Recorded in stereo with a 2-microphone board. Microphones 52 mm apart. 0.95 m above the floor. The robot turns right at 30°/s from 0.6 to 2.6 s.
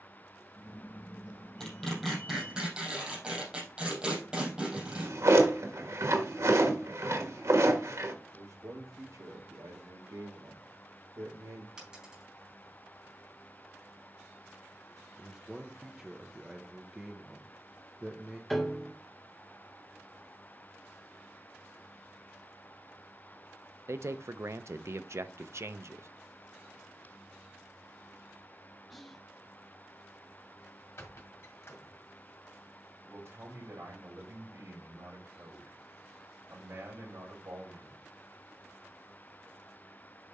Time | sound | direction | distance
1.6 | tearing paper | 15° left (ahead or behind) | 4.5 m
4.7 | a drawer | 75° right (ahead or behind) | 1.6 m
8.3 | a man speaking | 80° right | 4.5 m
11.8 | a dropped coin | 15° right (ahead or behind) | 4 m
15.2 | a man speaking | 15° right (ahead or behind) | 1.0 m
18.5 | a piano | centre (ahead or behind) | 1.1 m
23.9 | a man speaking | 65° right (ahead or behind) | 0.6 m
28.9 | whispering | 5° left (ahead or behind) | 0.7 m
31.0 | a squeak | 60° left (ahead or behind) | 2 m
33.0 | a man speaking | 60° right (ahead or behind) | 4 m